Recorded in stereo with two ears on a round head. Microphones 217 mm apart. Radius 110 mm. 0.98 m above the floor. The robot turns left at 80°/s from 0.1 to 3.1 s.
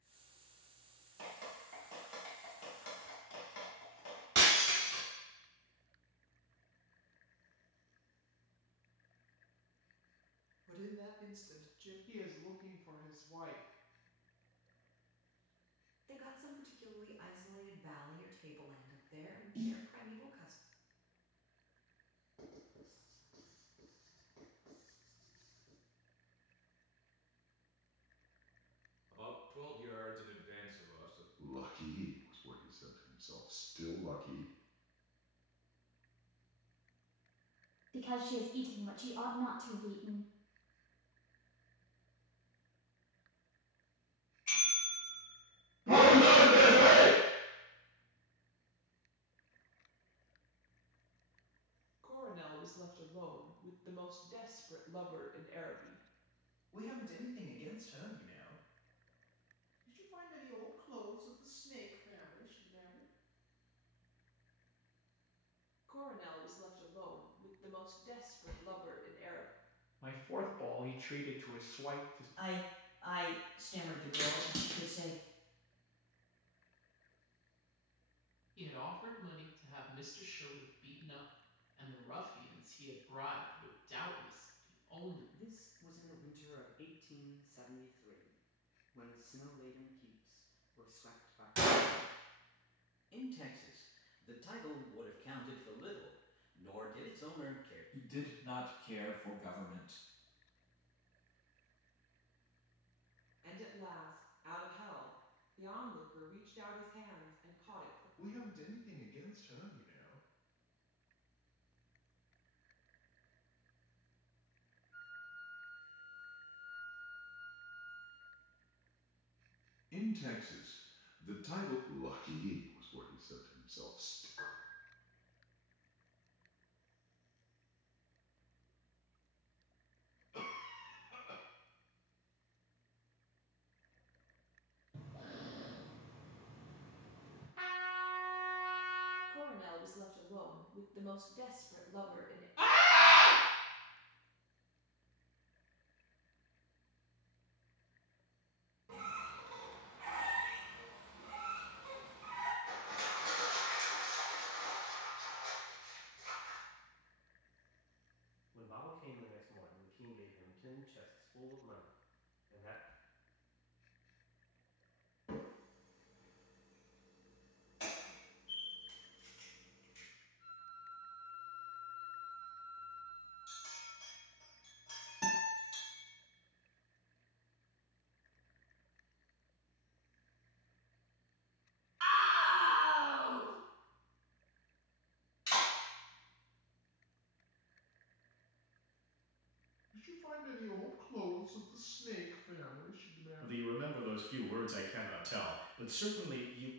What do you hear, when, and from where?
1.2 s dripping: 50° right (ahead or behind), 0.7 m; by 4.2 s 50° left (ahead or behind), 0.7 m
4.3 s breaking glass: 45° right (ahead or behind), 0.8 m
10.7 s a woman speaking: 55° right (ahead or behind), 0.7 m
12.1 s a woman speaking: 20° left (ahead or behind), 0.5 m
16.1 s a woman speaking: 40° right (ahead or behind), 0.6 m
19.6 s a snare drum: 30° right (ahead or behind), 0.6 m
22.4 s writing: 15° right (ahead or behind), 1.6 m
29.1 s a man speaking: 50° right (ahead or behind), 0.7 m
31.4 s a man speaking: 20° right (ahead or behind), 0.6 m
37.9 s a woman speaking: 30° right (ahead or behind), 1.2 m
44.5 s a bell: 35° left (ahead or behind), 1.3 m
45.9 s a shout: 35° right (ahead or behind), 1.0 m
52.0 s a woman speaking: 15° right (ahead or behind), 0.6 m
56.7 s a man speaking: 10° left (ahead or behind), 1.6 m
59.9 s a man speaking: 15° right (ahead or behind), 1.7 m
65.9 s a woman speaking: 40° left (ahead or behind), 0.8 m
68.5 s a sliding door: 60° right (ahead or behind), 0.8 m
70.0 s a man speaking: 10° left (ahead or behind), 0.7 m
72.4 s a man speaking: 25° left (ahead or behind), 1.7 m
74.1 s a crack: 15° right (ahead or behind), 0.6 m
78.6 s a woman speaking: 25° left (ahead or behind), 1.7 m
85.3 s a man speaking: 10° left (ahead or behind), 1.1 m
91.6 s a gunshot: 50° right (ahead or behind), 0.7 m
93.1 s a man speaking: 25° left (ahead or behind), 0.9 m
97.9 s a man speaking: 55° left (ahead or behind), 1.2 m
103.4 s a woman speaking: 25° right (ahead or behind), 0.8 m
108.2 s a man speaking: 35° left (ahead or behind), 1.5 m
114.9 s a flute: 10° left (ahead or behind), 0.8 m
119.9 s a man speaking: 35° left (ahead or behind), 0.8 m
121.9 s a man speaking: 35° right (ahead or behind), 1.4 m
124.4 s a piano: 20° left (ahead or behind), 1.3 m
130.3 s a cough: 45° left (ahead or behind), 1.1 m
134.9 s breathing: 25° right (ahead or behind), 0.8 m
137.6 s a trumpet: 20° right (ahead or behind), 0.9 m
139.3 s a woman speaking: 35° right (ahead or behind), 1.1 m
142.6 s a scream: 65° left (ahead or behind), 0.6 m
148.9 s a squeak: 85° right, 0.5 m
152.6 s crushing: 25° right (ahead or behind), 1.7 m
158.5 s a man speaking: 50° left (ahead or behind), 0.7 m
162.9 s a sliding door: 45° right (ahead or behind), 0.9 m
165.3 s a crack: 25° left (ahead or behind), 1.8 m
170.4 s a flute: 20° left (ahead or behind), 1.1 m
173.5 s a clink: 25° left (ahead or behind), 1.1 m
175.2 s a guitar: centre (ahead or behind), 0.7 m
182.0 s a scream: 65° right (ahead or behind), 0.7 m
185.5 s a clap: 20° left (ahead or behind), 1.8 m
189.9 s a man speaking: 50° left (ahead or behind), 1.2 m
193.4 s a man speaking: 45° right (ahead or behind), 0.6 m